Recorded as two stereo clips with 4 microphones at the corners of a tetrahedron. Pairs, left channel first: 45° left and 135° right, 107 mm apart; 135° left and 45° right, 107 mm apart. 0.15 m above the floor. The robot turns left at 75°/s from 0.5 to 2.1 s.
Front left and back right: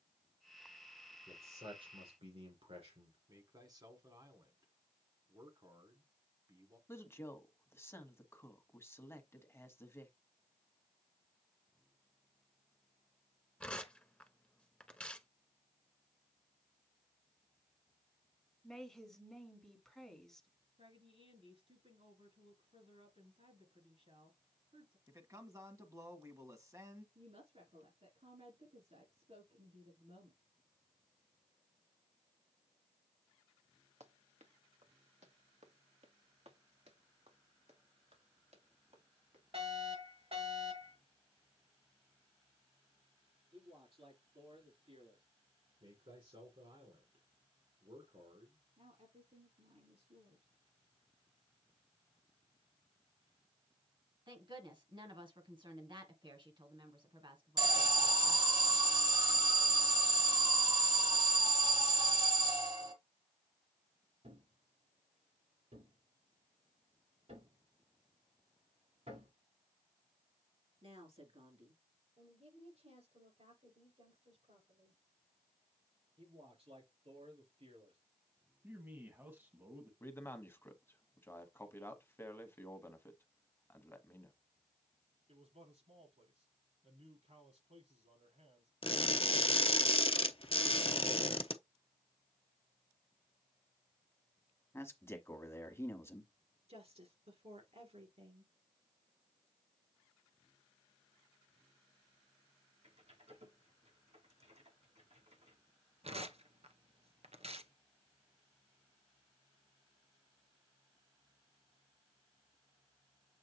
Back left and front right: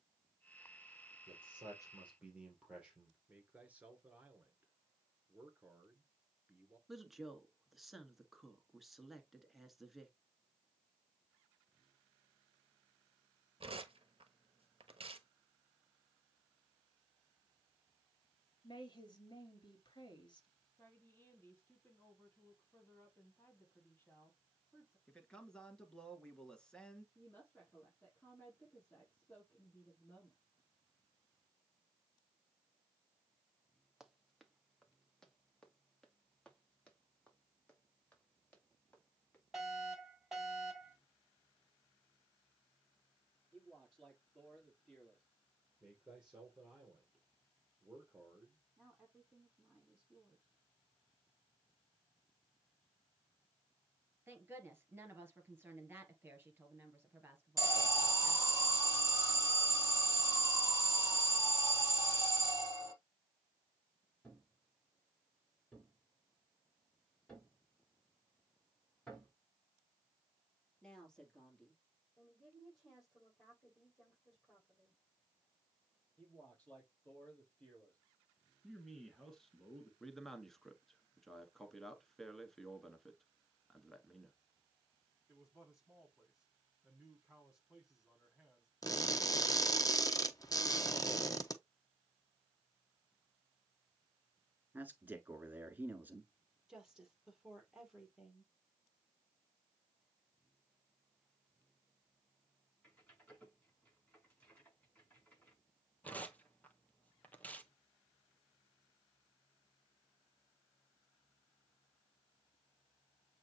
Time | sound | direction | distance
1.3 | a man speaking | 65° right | 2.5 m
3.3 | a man speaking | 110° right | 1.7 m
6.9 | a woman speaking | 40° left | 1.0 m
13.6 | tearing paper | 35° right | 1.0 m
18.6 | a woman speaking | 130° left | 1.9 m
20.8 | a woman speaking | 155° right | 3.5 m
25.1 | a man speaking | 155° right | 1.6 m
27.1 | a woman speaking | 155° right | 4 m
34.0 | running footsteps | 130° right | 1.2 m
39.5 | a fire alarm | 135° right | 5 m
43.5 | a man speaking | 145° right | 3 m
45.8 | a man speaking | 125° right | 2.5 m
48.8 | a woman speaking | 125° right | 4.5 m
54.3 | a woman speaking | 110° right | 2.5 m
57.6 | an alarm | 170° right | 2.5 m
64.2 | a thud | 145° right | 4 m
70.8 | a woman speaking | 145° right | 2.5 m
72.2 | a woman speaking | 135° right | 5 m
76.2 | a man speaking | 150° right | 3.5 m
78.6 | a man speaking | 145° right | 1.5 m
80.0 | a man speaking | 55° left | 1.0 m
85.3 | a man speaking | 130° right | 5.5 m
88.8 | crushing | 80° left | 0.7 m
94.7 | a man speaking | 5° left | 1.2 m
96.7 | a woman speaking | 130° right | 2.5 m
102.8 | typing on a keyboard | 145° right | 5 m
106.0 | tearing paper | 150° right | 0.9 m